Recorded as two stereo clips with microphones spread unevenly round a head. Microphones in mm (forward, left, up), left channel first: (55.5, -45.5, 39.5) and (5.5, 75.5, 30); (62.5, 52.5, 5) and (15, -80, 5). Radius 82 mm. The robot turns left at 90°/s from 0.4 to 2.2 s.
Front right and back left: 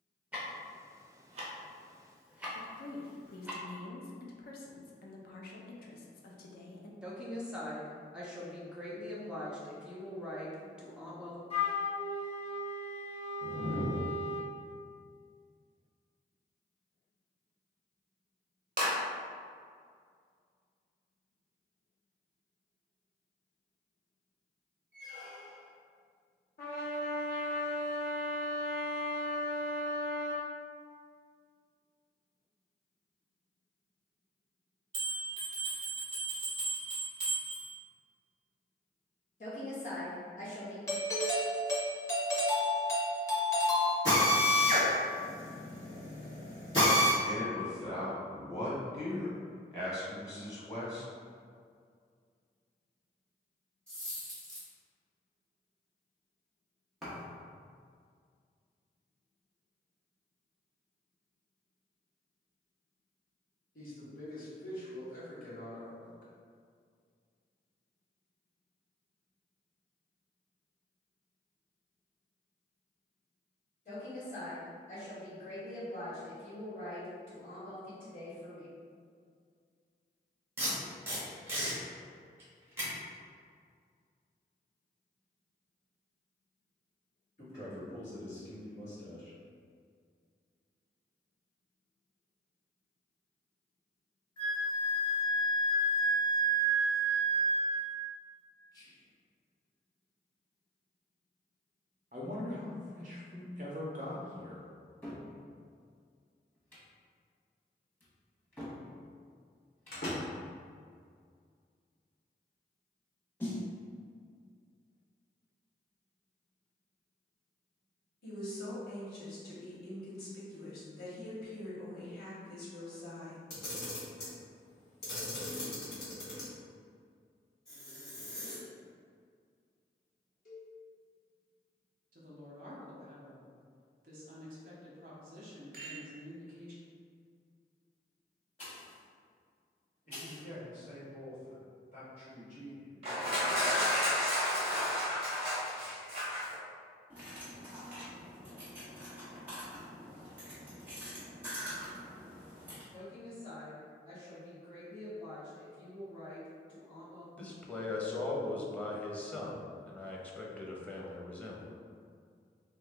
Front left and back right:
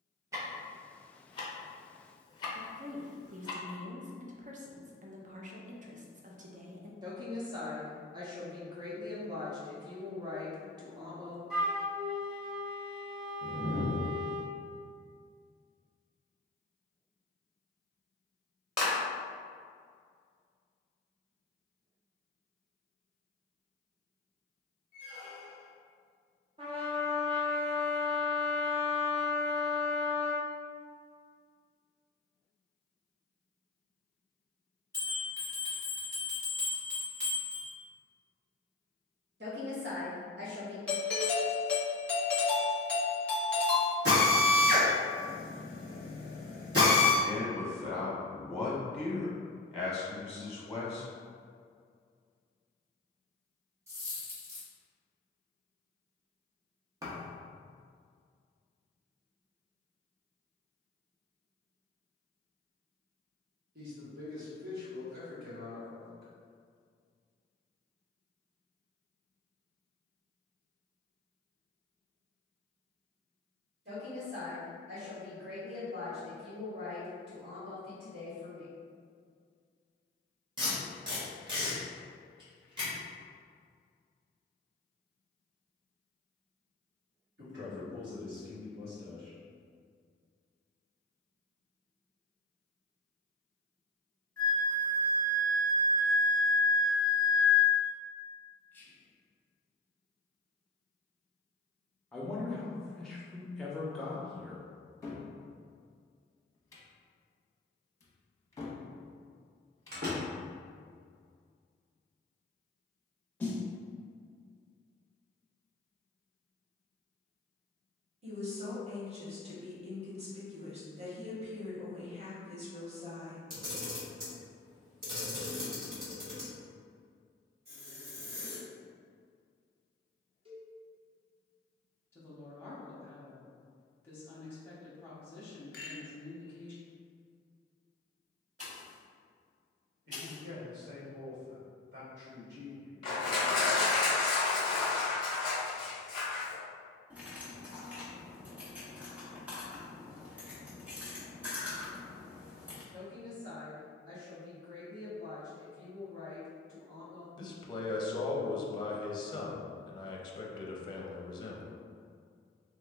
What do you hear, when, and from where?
0.3 s ticking: 165° right, 0.6 m; by 3.5 s 30° left, 0.6 m
2.5 s a woman speaking: 75° right, 0.6 m
7.0 s a woman speaking: 170° right, 0.6 m
11.5 s a flute: 25° right, 1.0 m
13.4 s a whoosh: 140° right, 0.9 m
18.8 s a clap: 165° left, 0.8 m
24.9 s a squeak: 105° left, 1.1 m
26.6 s a trumpet: 55° right, 0.8 m
34.9 s a bell: 175° left, 1.0 m
39.4 s a woman speaking: 110° right, 1.0 m
40.9 s a doorbell: 5° right, 0.8 m
44.0 s a drill: 130° right, 1.6 m
47.2 s a man speaking: 20° right, 1.2 m
53.9 s a dropped coin: 125° right, 1.2 m
57.0 s a thud: 150° right, 0.7 m
63.8 s a man speaking: 100° right, 1.2 m
73.8 s a woman speaking: 115° right, 1.9 m
80.6 s tape being pulled: 175° right, 0.9 m
87.4 s a man speaking: 110° right, 1.6 m
94.4 s a flute: 15° right, 1.0 m
98.7 s whispering: 5° right, 0.8 m
102.1 s a man speaking: 160° left, 0.6 m
105.0 s a cupboard door: 5° left, 0.9 m
109.9 s a door slam: 100° right, 1.1 m
113.4 s a snare drum: 5° right, 0.7 m
118.2 s a woman speaking: 65° right, 1.2 m
123.5 s a camera shutter: 90° right, 1.5 m
127.7 s a zipper: 135° right, 1.9 m
130.4 s a cowbell: 65° right, 1.0 m
132.1 s a woman speaking: 150° left, 0.7 m
135.7 s a rattle: 95° left, 0.7 m
138.6 s a pop: 115° right, 1.5 m
140.1 s a man speaking: 110° right, 1.9 m
143.0 s crushing: 105° left, 1.0 m
147.1 s cutlery clinking: 175° right, 0.5 m
152.9 s a woman speaking: 130° right, 1.6 m
157.4 s a man speaking: 15° left, 0.6 m